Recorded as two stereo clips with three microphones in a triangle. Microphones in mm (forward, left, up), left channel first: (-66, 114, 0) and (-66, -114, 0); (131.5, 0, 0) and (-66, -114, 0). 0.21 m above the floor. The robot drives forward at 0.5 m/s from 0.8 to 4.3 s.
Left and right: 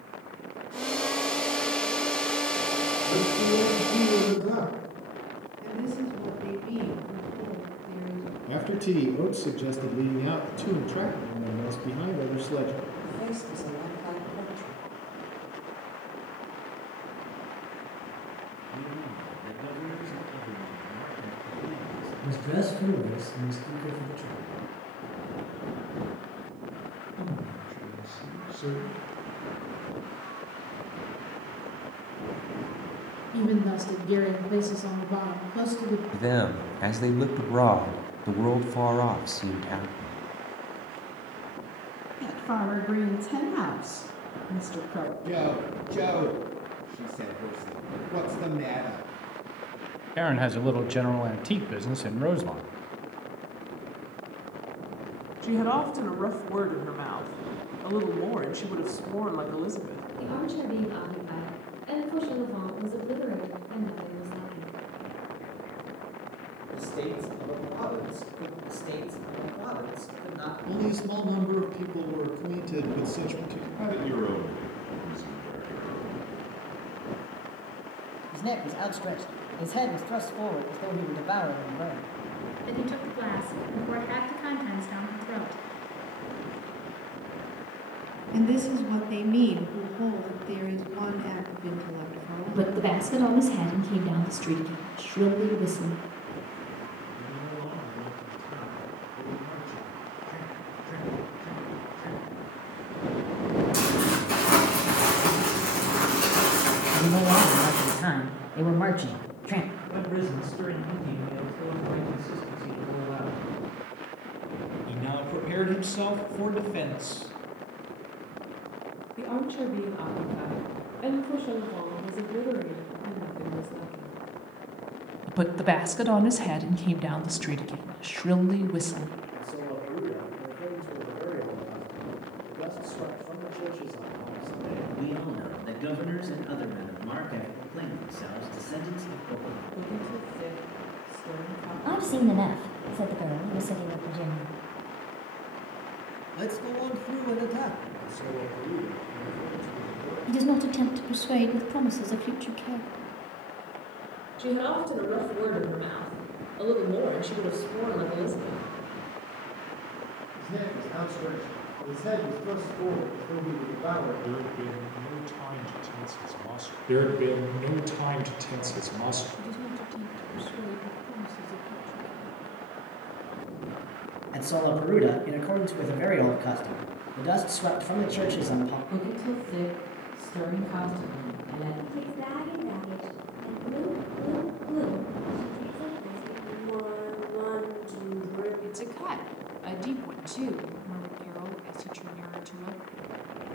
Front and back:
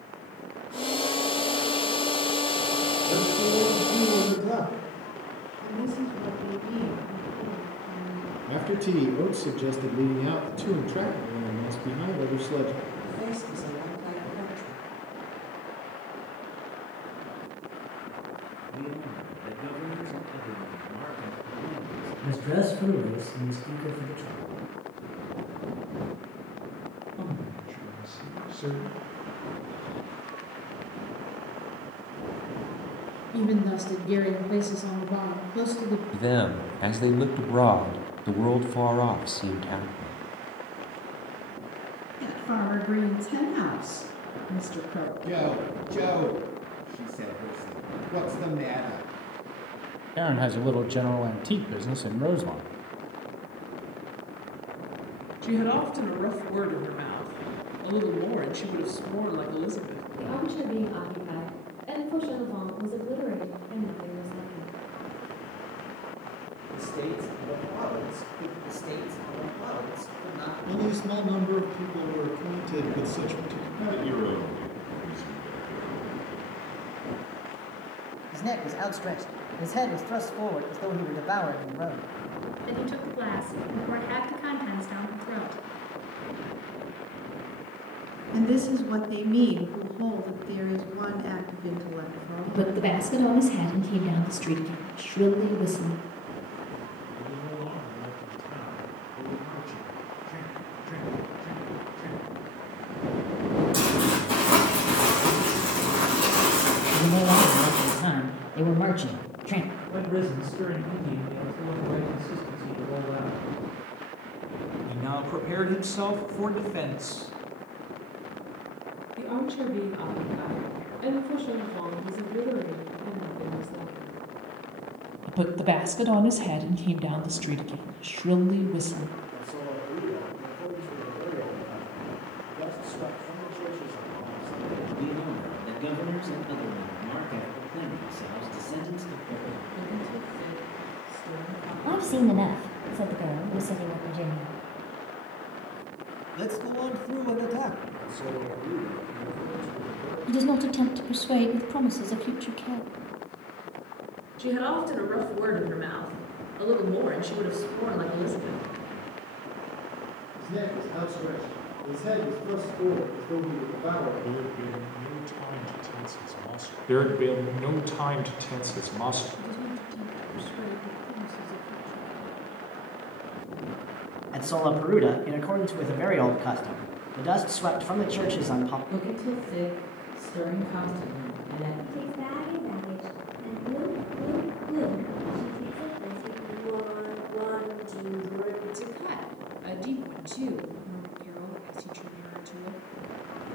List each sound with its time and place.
3.1 s a man speaking: 115° left, 4.5 m; by 4.7 s 120° left, 5 m
5.6 s a woman speaking: 145° right, 2.5 m
8.5 s a man speaking: 150° left, 2.5 m
13.0 s a woman speaking: 160° left, 8.5 m
18.7 s a man speaking: 110° left, 4.5 m
22.2 s a man speaking: 130° left, 2.5 m
27.2 s a man speaking: 125° left, 5 m
33.3 s a woman speaking: 70° left, 3.5 m
36.1 s a man speaking: 45° left, 1.0 m
42.2 s a woman speaking: 10° left, 1.6 m
45.2 s a man speaking: 125° right, 1.4 m
50.2 s a man speaking: 170° right, 1.0 m
55.4 s a woman speaking: 15° left, 1.9 m
60.2 s a woman speaking: 115° left, 5 m
66.7 s a man speaking: 130° left, 8 m
68.6 s a man speaking: 105° left, 4 m
70.7 s a man speaking: 130° right, 2.5 m
73.8 s a man speaking: 10° left, 4 m
78.3 s a man speaking: 80° left, 1.4 m
82.7 s a woman speaking: 60° left, 3 m
88.3 s a woman speaking: 145° right, 2.5 m
92.5 s a woman speaking: 15° right, 2.0 m
97.2 s a man speaking: 120° left, 5 m
103.7 s crumpling: 140° left, 9 m
106.9 s a man speaking: 20° left, 1.2 m
109.9 s a man speaking: 140° left, 8.5 m
114.9 s a man speaking: 135° left, 2 m
119.2 s a woman speaking: 175° left, 4.5 m
125.3 s a woman speaking: straight behind, 1.1 m
129.3 s a man speaking: 145° left, 9 m
135.0 s a man speaking: 95° left, 4.5 m
139.7 s a woman speaking: 170° left, 4.5 m
141.8 s a woman speaking: 130° right, 1.3 m
146.4 s a man speaking: 70° left, 1.8 m
148.0 s a man speaking: 145° left, 2.5 m
150.3 s a woman speaking: 70° left, 1.7 m
154.4 s a woman speaking: 155° right, 3.5 m
160.4 s a man speaking: 150° left, 8 m
164.2 s a man speaking: 5° right, 1.9 m
166.9 s a man speaking: 50° right, 2.5 m
169.4 s a woman speaking: 30° left, 2.5 m
174.3 s a man speaking: 115° left, 2 m
178.9 s a woman speaking: 160° left, 9.5 m
181.8 s a woman speaking: 130° left, 7 m
186.4 s singing: 135° left, 5 m
188.6 s a woman speaking: straight behind, 2.5 m